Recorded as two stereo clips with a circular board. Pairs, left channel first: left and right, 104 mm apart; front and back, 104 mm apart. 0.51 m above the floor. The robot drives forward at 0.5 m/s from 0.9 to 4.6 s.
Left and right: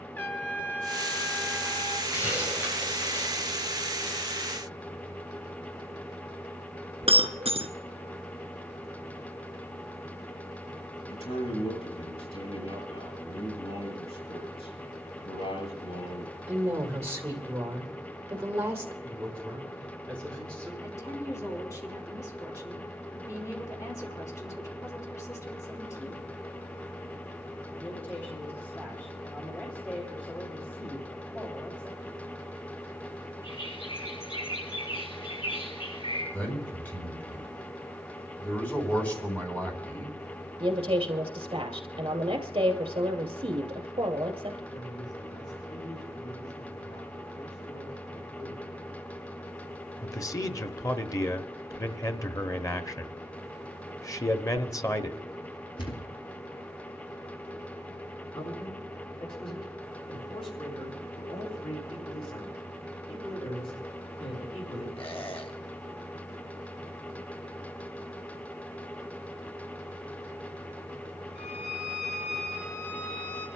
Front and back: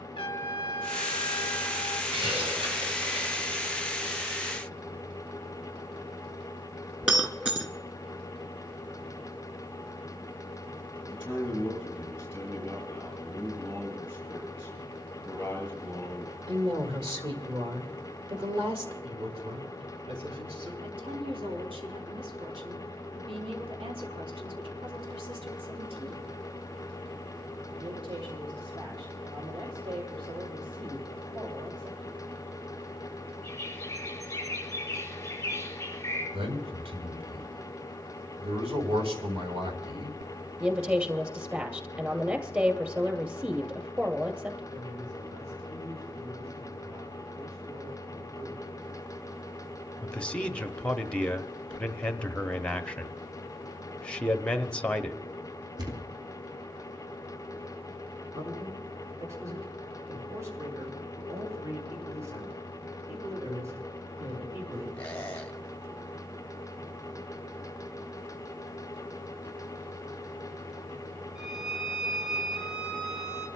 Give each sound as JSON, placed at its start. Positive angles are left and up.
{"t": 0.1, "sound": "a trumpet", "azimuth_deg": 25, "distance_m": 3.0}
{"t": 2.1, "sound": "a hiss", "azimuth_deg": 150, "distance_m": 8.5}
{"t": 7.0, "sound": "breaking glass", "azimuth_deg": -100, "distance_m": 1.2}
{"t": 11.1, "sound": "a man speaking", "azimuth_deg": 65, "distance_m": 8.0}
{"t": 16.5, "sound": "a woman speaking", "azimuth_deg": -155, "distance_m": 2.0}
{"t": 19.0, "sound": "a man speaking", "azimuth_deg": 170, "distance_m": 6.5}
{"t": 20.8, "sound": "a woman speaking", "azimuth_deg": 150, "distance_m": 3.5}
{"t": 27.8, "sound": "a woman speaking", "azimuth_deg": 160, "distance_m": 2.5}
{"t": 33.4, "sound": "a bird", "azimuth_deg": 60, "distance_m": 6.0}
{"t": 36.3, "sound": "a man speaking", "azimuth_deg": 165, "distance_m": 3.5}
{"t": 40.6, "sound": "a woman speaking", "azimuth_deg": -110, "distance_m": 2.5}
{"t": 44.7, "sound": "a man speaking", "azimuth_deg": 120, "distance_m": 5.5}
{"t": 50.0, "sound": "a man speaking", "azimuth_deg": 70, "distance_m": 0.8}
{"t": 55.8, "sound": "a thud", "azimuth_deg": 130, "distance_m": 3.0}
{"t": 58.3, "sound": "a man speaking", "azimuth_deg": 120, "distance_m": 6.0}
{"t": 65.0, "sound": "a squeak", "azimuth_deg": 75, "distance_m": 1.4}
{"t": 71.3, "sound": "a violin", "azimuth_deg": 95, "distance_m": 4.0}